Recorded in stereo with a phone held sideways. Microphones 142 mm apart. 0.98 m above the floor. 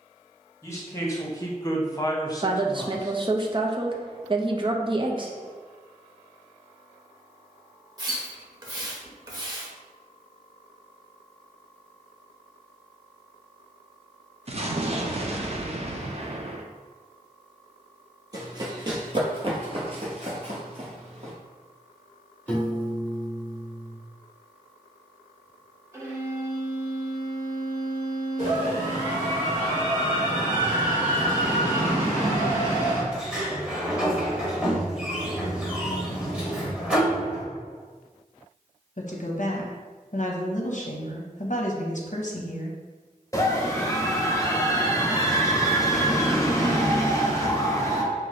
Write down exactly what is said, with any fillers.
Yeast cakes will keep good five or six Father De Smet was so startled that he dropped the eggs. But to go back, when I was a little shaver, about as big as Percy here,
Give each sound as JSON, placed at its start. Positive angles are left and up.
{"t": 0.6, "sound": "a man speaking", "side_deg": 20, "distance_m": 1.3}
{"t": 2.4, "sound": "a woman speaking", "side_deg": -35, "distance_m": 0.6}
{"t": 8.0, "sound": "a splash", "side_deg": -25, "distance_m": 0.8}
{"t": 14.5, "sound": "an explosion", "side_deg": -45, "distance_m": 0.5}
{"t": 18.3, "sound": "running footsteps", "side_deg": -25, "distance_m": 1.7}
{"t": 22.5, "sound": "a piano", "side_deg": 10, "distance_m": 1.1}
{"t": 25.9, "sound": "a violin", "side_deg": -20, "distance_m": 1.4}
{"t": 28.4, "sound": "a scream", "side_deg": -50, "distance_m": 1.5}
{"t": 33.1, "sound": "a sliding door", "side_deg": -10, "distance_m": 1.1}
{"t": 39.0, "sound": "a woman speaking", "side_deg": 60, "distance_m": 0.7}
{"t": 43.3, "sound": "a scream", "side_deg": 20, "distance_m": 0.6}